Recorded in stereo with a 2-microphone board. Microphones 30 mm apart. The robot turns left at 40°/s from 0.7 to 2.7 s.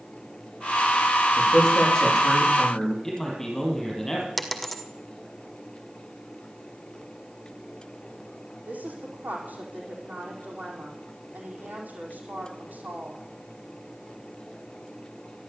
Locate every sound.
1.4 s a man speaking: 40° left, 7.5 m; by 2.9 s 15° right, 7.5 m
3.0 s a man speaking: 15° left (ahead or behind), 4.5 m
4.4 s a dropped coin: 5° left (ahead or behind), 2.0 m
8.7 s a woman speaking: 70° right (ahead or behind), 5.5 m